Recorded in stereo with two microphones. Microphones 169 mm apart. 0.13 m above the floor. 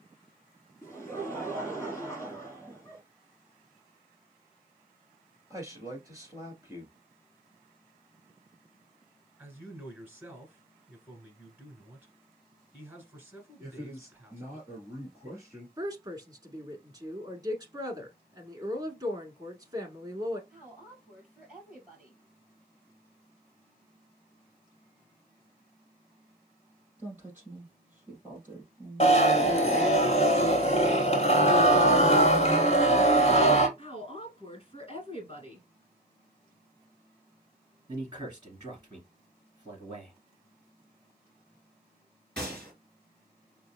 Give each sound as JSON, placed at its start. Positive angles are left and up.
{"t": 0.8, "sound": "laughter", "side_deg": 15, "distance_m": 1.4}
{"t": 5.5, "sound": "a man speaking", "side_deg": -20, "distance_m": 1.9}
{"t": 9.4, "sound": "a man speaking", "side_deg": -15, "distance_m": 1.3}
{"t": 13.6, "sound": "a man speaking", "side_deg": -20, "distance_m": 1.7}
{"t": 15.8, "sound": "a woman speaking", "side_deg": -25, "distance_m": 1.1}
{"t": 20.5, "sound": "a woman speaking", "side_deg": -5, "distance_m": 3.0}
{"t": 27.0, "sound": "a woman speaking", "side_deg": -10, "distance_m": 3.5}
{"t": 29.0, "sound": "a zipper", "side_deg": 40, "distance_m": 1.1}
{"t": 33.8, "sound": "a woman speaking", "side_deg": 40, "distance_m": 1.3}
{"t": 37.9, "sound": "a man speaking", "side_deg": -30, "distance_m": 2.0}
{"t": 42.4, "sound": "a gunshot", "side_deg": 5, "distance_m": 2.5}